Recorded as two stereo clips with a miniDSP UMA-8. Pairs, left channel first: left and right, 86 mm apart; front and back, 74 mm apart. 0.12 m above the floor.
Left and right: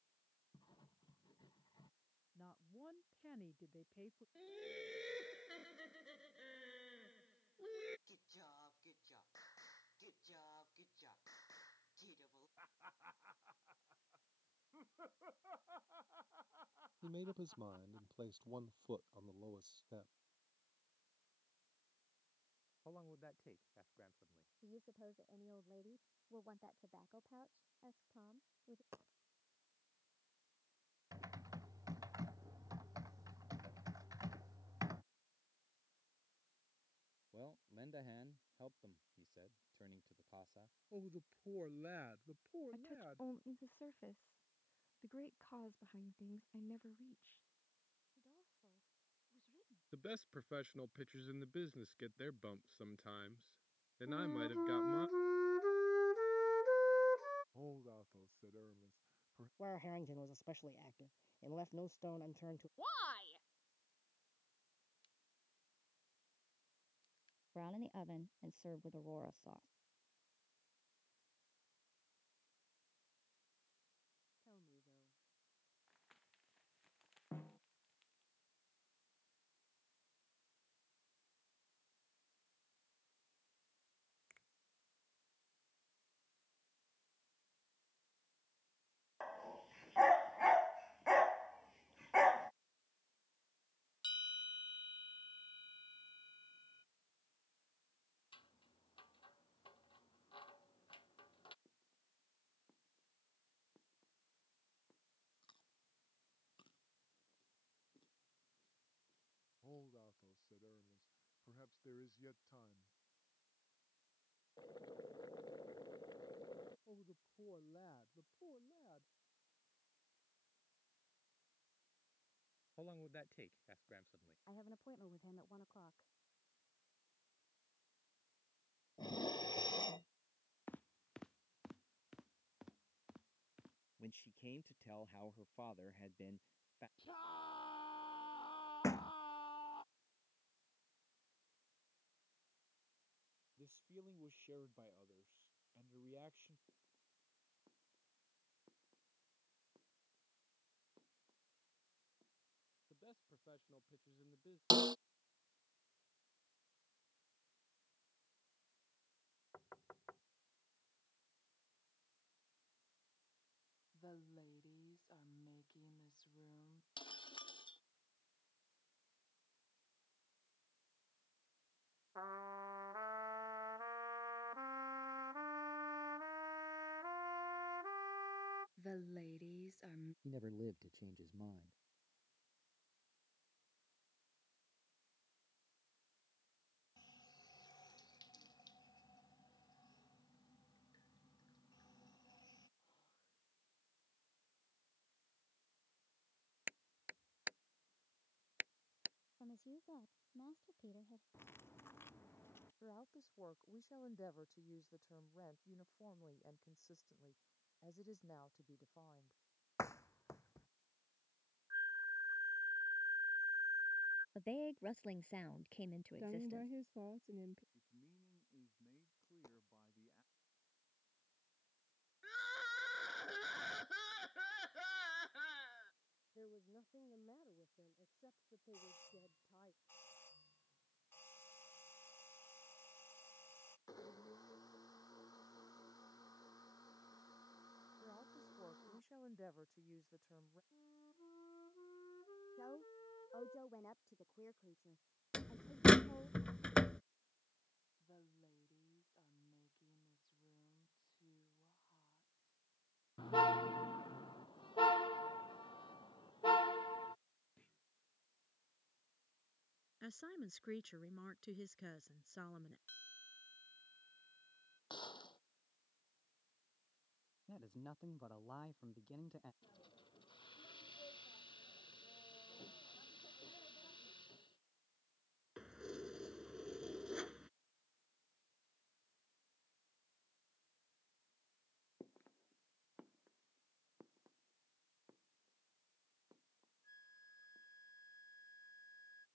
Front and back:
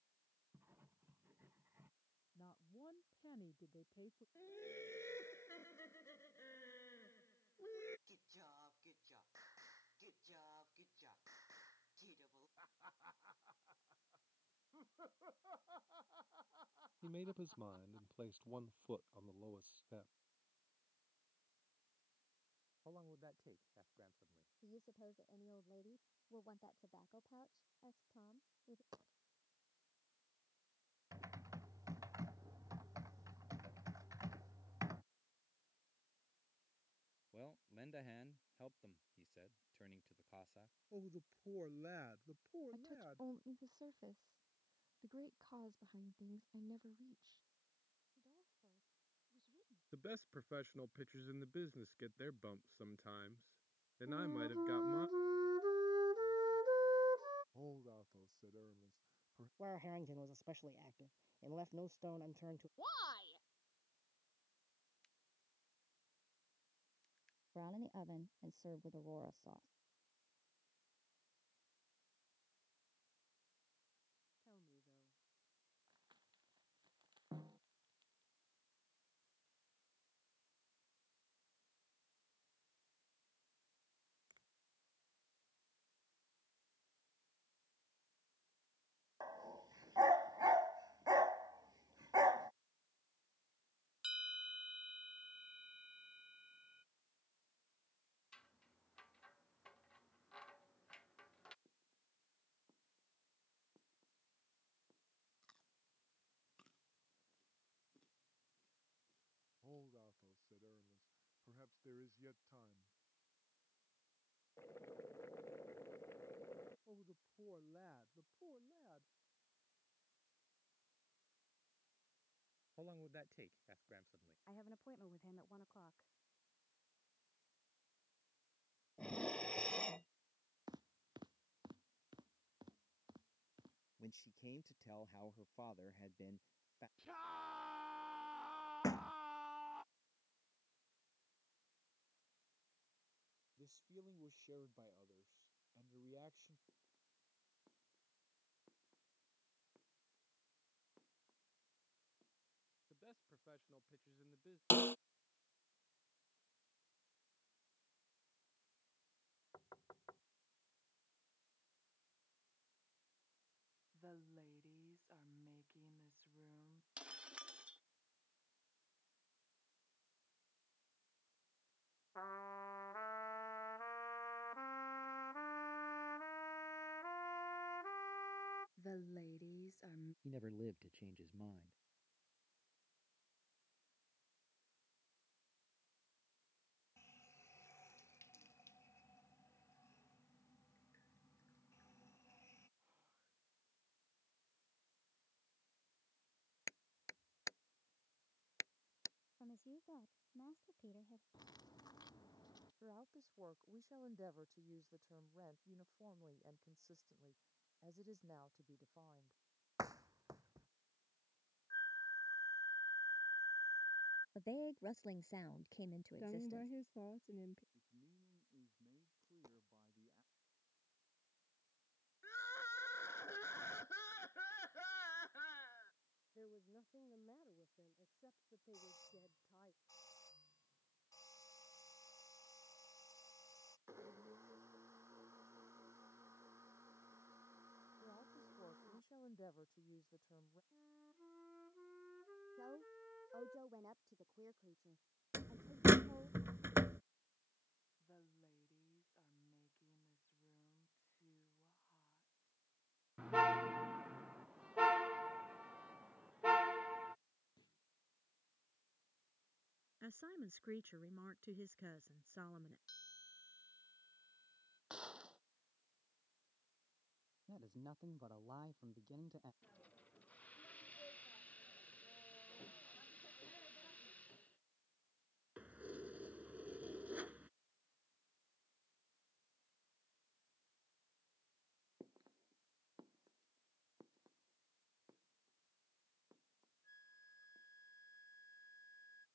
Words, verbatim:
Not one penny did they pay for. Good job, good job. Good job, good job. T-double. He made up his mind and placed one foot on the lowest step. How long would that take? Asked Graham suddenly. Do you suppose that any old lady will want that tobacco pouch? Asked Tom. With Well, lend a hand. Help them, he said, turning to the Cossack. Oh, the poor lad, the poor I lad. I touch only the surface. The great cause behind things I never reach. Rodolfo was written. The best professional pitchers in the business get their bumps sometimes. And I might have got mine. Hold, Athos, said Aramis. For Squire Harrington was especially active, and left no stone unturned to... Why? Brown in the oven and served with Aurora sauce. Tell me, though. Hold, Athos, said Aramis. Perhaps there is yet time. Oh, the poor lad, the poor lad. How long would that take? Asked Graham suddenly. I have an appointment with him at one o'clock. When she came to tell how her father had been fa- This feeling was shared by others, and the reaction... The best professional pitchers in the business. The ladies are making this room. The ladies are... He never lived to change his mind. From his youth up, Master Peter had... Throughout this work, we shall endeavor to use the term rent uniformly and consistently, as it is now to be defined. A vague rustling sound came into existence. Stung by his thoughts and imp- Its meaning is made clear by the... There was nothing the matter with them except that they were dead tired. Throughout this work, we shall endeavor to use the term... So, Ojo went up to the queer creature and taking hold... The ladies are making this room too hot. As Simon Screecher remarked to his cousin, Solomon... That is nothing but a lie from beginning to end.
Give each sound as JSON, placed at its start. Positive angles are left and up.
{"t": 0.5, "sound": "writing", "azimuth_deg": 125}
{"t": 2.4, "sound": "a woman speaking", "azimuth_deg": 5}
{"t": 4.3, "sound": "laughter", "azimuth_deg": -10}
{"t": 8.1, "sound": "singing", "azimuth_deg": 140}
{"t": 12.6, "sound": "laughter", "azimuth_deg": -150}
{"t": 17.0, "sound": "a man speaking", "azimuth_deg": -110}
{"t": 22.9, "sound": "a man speaking", "azimuth_deg": 160}
{"t": 24.6, "sound": "a woman speaking", "azimuth_deg": -20}
{"t": 28.9, "sound": "a dropped coin", "azimuth_deg": -150}
{"t": 31.1, "sound": "typing on a keyboard", "azimuth_deg": -135}
{"t": 37.3, "sound": "a man speaking", "azimuth_deg": -90}
{"t": 40.9, "sound": "a man speaking", "azimuth_deg": -150}
{"t": 42.7, "sound": "a woman speaking", "azimuth_deg": 155}
{"t": 48.2, "sound": "a woman speaking", "azimuth_deg": 165}
{"t": 49.9, "sound": "a man speaking", "azimuth_deg": -160}
{"t": 54.1, "sound": "a flute", "azimuth_deg": -175}
{"t": 57.5, "sound": "a man speaking", "azimuth_deg": -155}
{"t": 59.6, "sound": "a man speaking", "azimuth_deg": 140}
{"t": 62.8, "sound": "a shout", "azimuth_deg": 20}
{"t": 65.0, "sound": "a crack", "azimuth_deg": 85}
{"t": 67.5, "sound": "a woman speaking", "azimuth_deg": -170}
{"t": 74.4, "sound": "a woman speaking", "azimuth_deg": 50}
{"t": 75.9, "sound": "crumpling", "azimuth_deg": 180}
{"t": 77.3, "sound": "a snare drum", "azimuth_deg": 155}
{"t": 84.3, "sound": "a finger snap", "azimuth_deg": 170}
{"t": 89.2, "sound": "a dog barking", "azimuth_deg": -175}
{"t": 94.0, "sound": "a bell", "azimuth_deg": 105}
{"t": 98.3, "sound": "scissors", "azimuth_deg": 80}
{"t": 101.7, "sound": "footsteps", "azimuth_deg": 165}
{"t": 105.4, "sound": "chewing", "azimuth_deg": 80}
{"t": 109.6, "sound": "a man speaking", "azimuth_deg": 135}
{"t": 114.6, "sound": "boiling", "azimuth_deg": 55}
{"t": 116.9, "sound": "a man speaking", "azimuth_deg": 105}
{"t": 122.8, "sound": "a man speaking", "azimuth_deg": 145}
{"t": 124.5, "sound": "a woman speaking", "azimuth_deg": 60}
{"t": 129.0, "sound": "dishes clattering", "azimuth_deg": 75}
{"t": 130.7, "sound": "footsteps", "azimuth_deg": 160}
{"t": 134.0, "sound": "a man speaking", "azimuth_deg": 30}
{"t": 137.0, "sound": "a scream", "azimuth_deg": 100}
{"t": 138.8, "sound": "a thud", "azimuth_deg": 40}
{"t": 143.6, "sound": "a man speaking", "azimuth_deg": -150}
{"t": 146.7, "sound": "footsteps", "azimuth_deg": -125}
{"t": 152.9, "sound": "a man speaking", "azimuth_deg": 90}
{"t": 154.7, "sound": "a snare drum", "azimuth_deg": -60}
{"t": 159.5, "sound": "knocking", "azimuth_deg": 25}
{"t": 163.9, "sound": "a woman speaking", "azimuth_deg": 120}
{"t": 167.0, "sound": "breaking glass", "azimuth_deg": 105}
{"t": 172.2, "sound": "a trumpet", "azimuth_deg": -50}
{"t": 178.8, "sound": "a woman speaking", "azimuth_deg": -5}
{"t": 180.2, "sound": "a man speaking", "azimuth_deg": -115}
{"t": 187.0, "sound": "a running tap", "azimuth_deg": 55}
{"t": 192.8, "sound": "whispering", "azimuth_deg": 115}
{"t": 196.7, "sound": "a clap", "azimuth_deg": -25}
{"t": 199.4, "sound": "a woman speaking", "azimuth_deg": 55}
{"t": 201.3, "sound": "cutlery clinking", "azimuth_deg": 30}
{"t": 202.8, "sound": "a woman speaking", "azimuth_deg": 140}
{"t": 209.8, "sound": "a door slam", "azimuth_deg": 145}
{"t": 211.7, "sound": "a flute", "azimuth_deg": -35}
{"t": 214.3, "sound": "a woman speaking", "azimuth_deg": 20}
{"t": 216.2, "sound": "a woman speaking", "azimuth_deg": -45}
{"t": 217.7, "sound": "a man speaking", "azimuth_deg": 170}
{"t": 219.2, "sound": "a dropped coin", "azimuth_deg": 140}
{"t": 222.2, "sound": "crying", "azimuth_deg": 0}
{"t": 226.3, "sound": "a woman speaking", "azimuth_deg": 50}
{"t": 228.7, "sound": "a doorbell", "azimuth_deg": 30}
{"t": 233.9, "sound": "a blender", "azimuth_deg": 130}
{"t": 238.0, "sound": "a woman speaking", "azimuth_deg": 0}
{"t": 240.7, "sound": "a flute", "azimuth_deg": 100}
{"t": 242.6, "sound": "a woman speaking", "azimuth_deg": 145}
{"t": 245.3, "sound": "a door slam", "azimuth_deg": 160}
{"t": 248.0, "sound": "a woman speaking", "azimuth_deg": 60}
{"t": 253.2, "sound": "a car horn", "azimuth_deg": 105}
{"t": 257.6, "sound": "a clunk", "azimuth_deg": 15}
{"t": 260.0, "sound": "a woman speaking", "azimuth_deg": -175}
{"t": 262.9, "sound": "a bell", "azimuth_deg": 25}
{"t": 264.9, "sound": "a gunshot", "azimuth_deg": 105}
{"t": 267.5, "sound": "a man speaking", "azimuth_deg": 170}
{"t": 269.6, "sound": "a hiss", "azimuth_deg": 70}
{"t": 275.6, "sound": "keys jangling", "azimuth_deg": -155}
{"t": 282.0, "sound": "footsteps", "azimuth_deg": 140}
{"t": 286.8, "sound": "a flute", "azimuth_deg": 45}